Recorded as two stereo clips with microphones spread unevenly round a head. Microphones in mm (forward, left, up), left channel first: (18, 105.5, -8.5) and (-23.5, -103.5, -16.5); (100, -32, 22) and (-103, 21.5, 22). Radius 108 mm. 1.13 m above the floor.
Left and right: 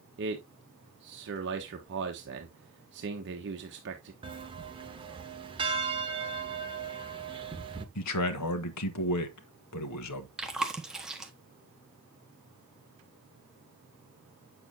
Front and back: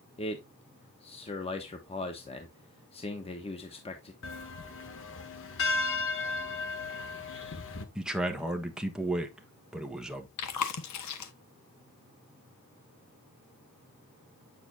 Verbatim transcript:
hit Sir Leicester paused then, seeing that he was expected. He tried hard to keep awake, but it was up.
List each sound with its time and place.
0.2 s a man speaking: 75° right, 1.0 m
4.2 s a bell: 35° right, 1.2 m
8.0 s a man speaking: 80° left, 1.3 m
10.4 s chewing: 15° right, 1.3 m